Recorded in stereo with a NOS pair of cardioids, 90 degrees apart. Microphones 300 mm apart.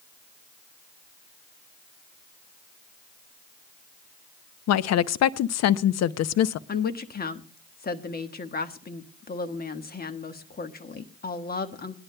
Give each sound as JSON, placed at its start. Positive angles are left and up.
{"t": 4.7, "sound": "a woman speaking", "azimuth_deg": 65, "distance_m": 0.6}
{"t": 6.7, "sound": "a woman speaking", "azimuth_deg": 30, "distance_m": 1.3}